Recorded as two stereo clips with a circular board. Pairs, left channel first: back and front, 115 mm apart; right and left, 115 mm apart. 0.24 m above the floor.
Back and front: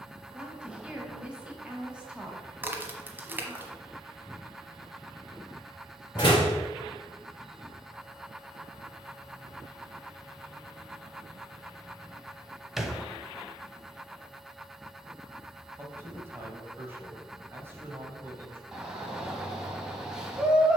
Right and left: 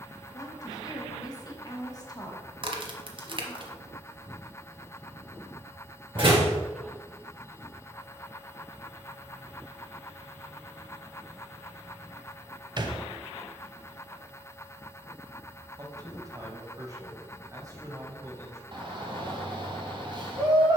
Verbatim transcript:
Want to hear Missy Alice talk? Up to the time of Herschel, astronomical interest.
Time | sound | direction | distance
0.3 | a woman speaking | 75° right | 1.4 m
2.6 | a crack | 70° left | 0.9 m
6.2 | a door slam | 130° left | 2.5 m
12.8 | a thud | 85° left | 0.7 m
15.8 | a man speaking | 55° left | 1.5 m
18.7 | a shout | 80° left | 1.6 m